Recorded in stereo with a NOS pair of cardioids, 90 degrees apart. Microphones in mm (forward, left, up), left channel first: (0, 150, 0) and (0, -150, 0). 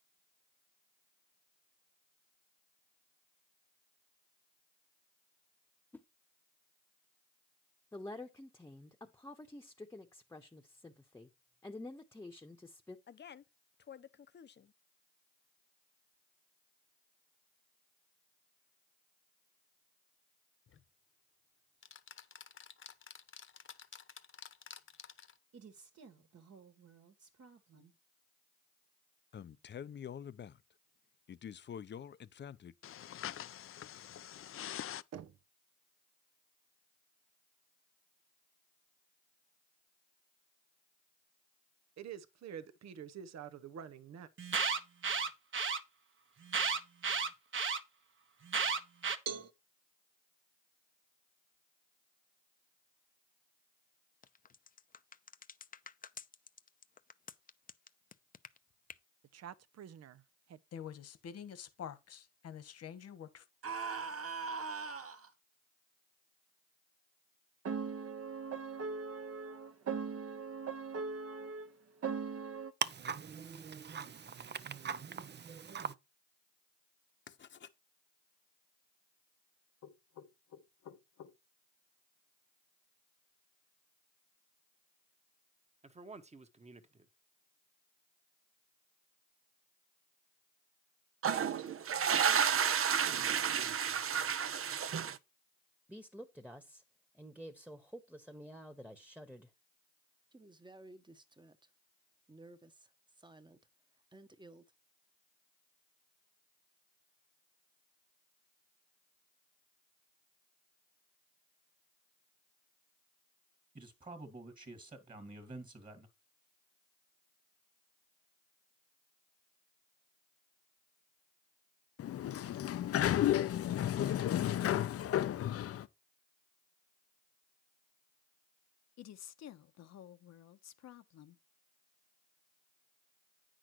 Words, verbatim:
The letter contained a poverty-stricken expression of sympathy and an invitation to spit again toward the conclusion. It is still the whole world's problem. Come, tell me all about. It is for your advantage. It is clear that Peters is out of the running now. The trapped prisoner had there was a spitting of sparks, and the stranger worked. F- ah! And for once he was communicative. Beast looked at us and gave so hopeless a meow that I shuddered. She was very distraught, nervous, silent, and ill. It is probable that she has set down the events of that night. It is still the whole world's problem.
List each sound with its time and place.
5.9 s a whoosh: 5° left, 0.7 m
7.9 s a woman speaking: 10° left, 1.1 m
13.1 s a woman speaking: 40° left, 0.8 m
20.7 s ticking: 45° left, 1.1 m
25.5 s a woman speaking: 55° right, 1.6 m
29.3 s a man speaking: 40° left, 0.7 m
32.8 s breathing: 50° left, 0.5 m
35.1 s knocking: 60° right, 0.8 m
42.0 s a woman speaking: 65° right, 1.0 m
44.4 s an alarm: 40° right, 1.3 m
49.3 s a cowbell: 60° right, 1.2 m
54.2 s a crack: 30° left, 0.7 m
59.2 s a woman speaking: 60° right, 0.8 m
60.7 s a woman speaking: 55° left, 1.4 m
63.6 s a scream: 50° right, 1.8 m
67.7 s a piano: 50° right, 1.3 m
72.8 s ticking: 35° right, 0.6 m
77.3 s writing: 40° left, 1.0 m
79.8 s knocking: 60° left, 1.0 m
85.8 s a man speaking: 20° right, 1.3 m
91.2 s a toilet flushing: 50° right, 0.8 m
95.9 s a woman speaking: 5° right, 1.3 m
100.3 s a woman speaking: 15° right, 1.1 m
113.8 s a man speaking: 25° right, 2 m
122.0 s a sliding door: 50° left, 0.6 m
129.0 s a woman speaking: 65° left, 1.0 m